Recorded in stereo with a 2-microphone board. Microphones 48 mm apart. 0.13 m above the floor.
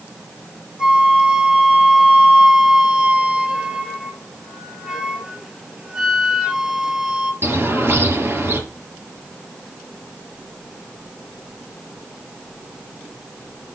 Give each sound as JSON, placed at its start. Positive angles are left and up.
{"t": 0.8, "sound": "a flute", "side_deg": -15, "distance_m": 1.7}
{"t": 7.4, "sound": "a bird", "side_deg": -60, "distance_m": 3.5}